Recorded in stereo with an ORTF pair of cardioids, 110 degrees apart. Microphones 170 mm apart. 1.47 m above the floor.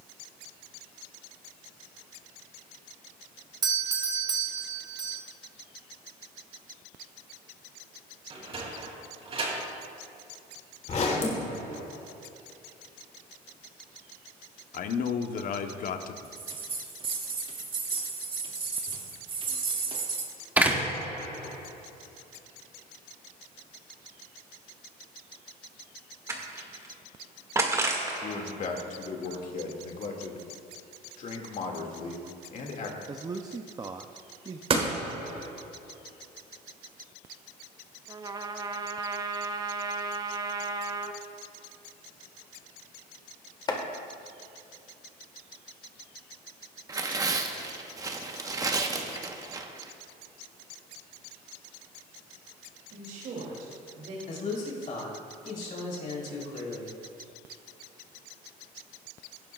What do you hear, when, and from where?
3.6 s a doorbell: 25° right, 1.2 m
8.3 s a sliding door: 35° right, 4.5 m
10.9 s a zipper: 50° left, 3.5 m
14.7 s a man speaking: 55° left, 1.0 m
16.2 s a bell: 35° right, 2 m
20.6 s a door slam: 10° right, 1.9 m
26.3 s crushing: 20° right, 2.0 m
28.2 s a man speaking: 50° left, 2 m
33.1 s a man speaking: 20° right, 0.6 m
34.7 s a door slam: 35° right, 3.5 m
38.1 s a trumpet: 25° right, 0.8 m
43.7 s chopping: 25° left, 1.4 m
46.9 s tearing paper: 20° right, 1.0 m
52.9 s a woman speaking: 60° right, 3 m
54.3 s a man speaking: 50° left, 4 m